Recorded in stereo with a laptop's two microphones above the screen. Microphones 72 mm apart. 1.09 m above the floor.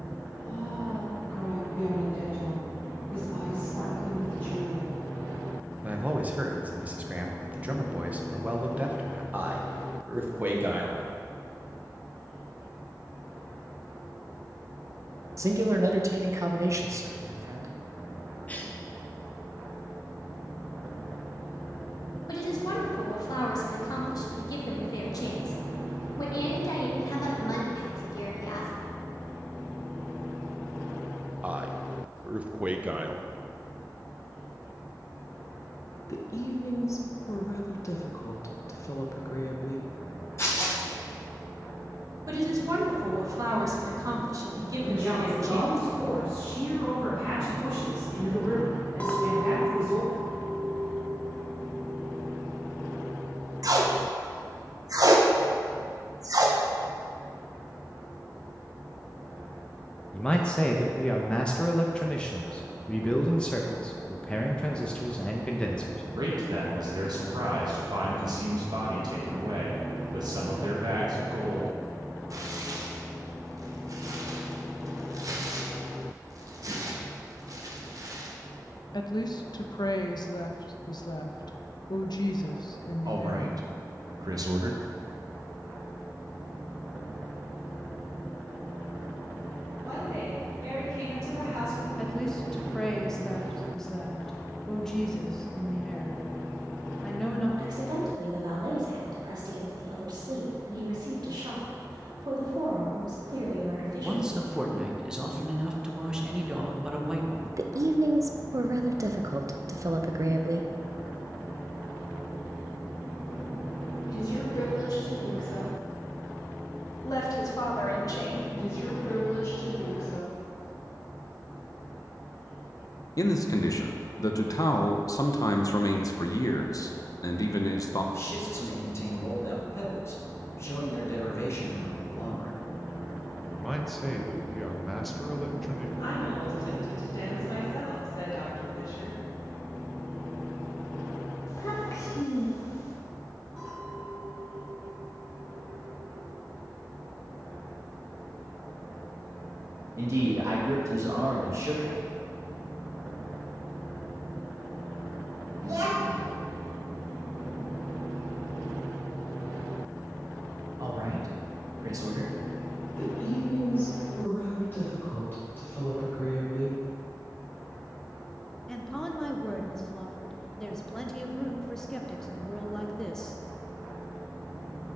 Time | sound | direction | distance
0.4 | a woman speaking | 10° left (ahead or behind) | 2.5 m
5.8 | a man speaking | 20° right (ahead or behind) | 0.6 m
9.3 | a man speaking | 30° right (ahead or behind) | 0.8 m
15.4 | a man speaking | 45° right (ahead or behind) | 0.7 m
18.5 | a cough | 25° left (ahead or behind) | 0.6 m
22.3 | a woman speaking | 65° left (ahead or behind) | 1.1 m
27.0 | a woman speaking | 60° left (ahead or behind) | 1.5 m
31.4 | a man speaking | 20° right (ahead or behind) | 0.6 m
36.0 | a woman speaking | 45° left (ahead or behind) | 0.8 m
40.4 | tearing paper | 40° left (ahead or behind) | 1.7 m
42.3 | a woman speaking | 55° right (ahead or behind) | 1.1 m
44.8 | a woman speaking | 5° right (ahead or behind) | 1.9 m
49.0 | a clink | 20° left (ahead or behind) | 0.5 m
53.6 | tape being pulled | 60° right (ahead or behind) | 0.7 m
60.1 | a man speaking | 15° left (ahead or behind) | 0.6 m
66.2 | a man speaking | 75° right (ahead or behind) | 0.9 m
72.3 | tearing paper | 55° right (ahead or behind) | 0.9 m
78.9 | a woman speaking | 85° left | 0.5 m
83.0 | a man speaking | 65° right (ahead or behind) | 0.7 m
89.8 | a woman speaking | 50° right (ahead or behind) | 2.5 m
92.0 | a woman speaking | 5° left (ahead or behind) | 0.6 m
97.6 | a woman speaking | 85° right | 1.9 m
104.0 | a man speaking | 10° right (ahead or behind) | 1.0 m
107.5 | a woman speaking | 50° right (ahead or behind) | 0.6 m
114.1 | a woman speaking | 75° left (ahead or behind) | 2 m
117.0 | a woman speaking | 60° left (ahead or behind) | 1.3 m
118.5 | a woman speaking | 40° left (ahead or behind) | 2.5 m
123.2 | a man speaking | 55° left (ahead or behind) | 0.6 m
128.1 | a man speaking | 40° left (ahead or behind) | 0.9 m
133.5 | a man speaking | centre (ahead or behind) | 0.5 m
136.0 | a woman speaking | 65° left (ahead or behind) | 2 m
141.5 | a child speaking | 45° left (ahead or behind) | 0.8 m
143.6 | a clink | 5° left (ahead or behind) | 2.5 m
150.0 | a man speaking | 45° right (ahead or behind) | 1.7 m
155.6 | a child speaking | 50° right (ahead or behind) | 0.7 m
160.8 | a man speaking | 55° right (ahead or behind) | 1.3 m
162.8 | a woman speaking | 30° left (ahead or behind) | 2.5 m
168.7 | a woman speaking | 10° left (ahead or behind) | 0.6 m